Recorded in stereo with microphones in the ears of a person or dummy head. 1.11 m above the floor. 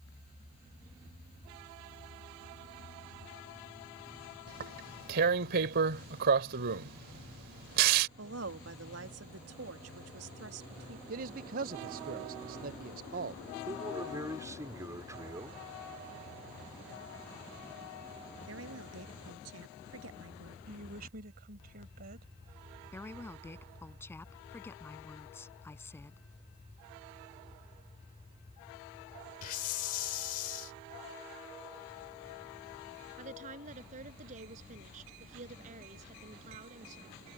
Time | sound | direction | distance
4.5 | tearing paper | 60° right (ahead or behind) | ?
8.2 | a woman speaking | 80° right | ?
11.1 | a man speaking | 50° right (ahead or behind) | ?
13.7 | a man speaking | 25° right (ahead or behind) | ?
18.5 | a woman speaking | 85° right | ?
20.7 | a woman speaking | 60° right (ahead or behind) | ?
22.9 | a woman speaking | 10° left (ahead or behind) | ?
29.4 | a hiss | 45° left (ahead or behind) | ?
33.2 | a woman speaking | 45° right (ahead or behind) | ?